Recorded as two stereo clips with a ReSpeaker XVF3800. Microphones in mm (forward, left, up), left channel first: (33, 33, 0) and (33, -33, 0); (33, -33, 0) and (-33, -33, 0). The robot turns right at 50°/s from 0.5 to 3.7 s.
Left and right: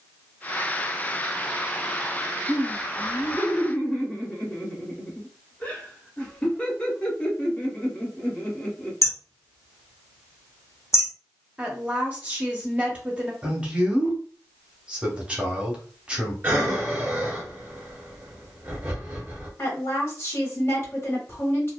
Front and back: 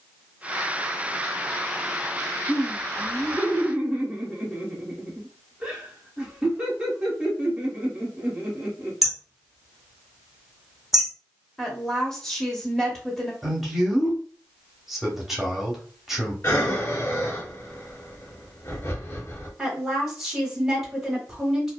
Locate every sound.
2.5 s laughter: 65° left, 0.9 m; by 8.9 s 125° left, 0.9 m
9.0 s hammering: 95° left, 1.1 m
11.6 s a woman speaking: 70° right, 0.7 m
13.4 s a man speaking: 105° right, 0.9 m
16.4 s breathing: 35° right, 1.3 m
19.6 s a woman speaking: 95° left, 1.3 m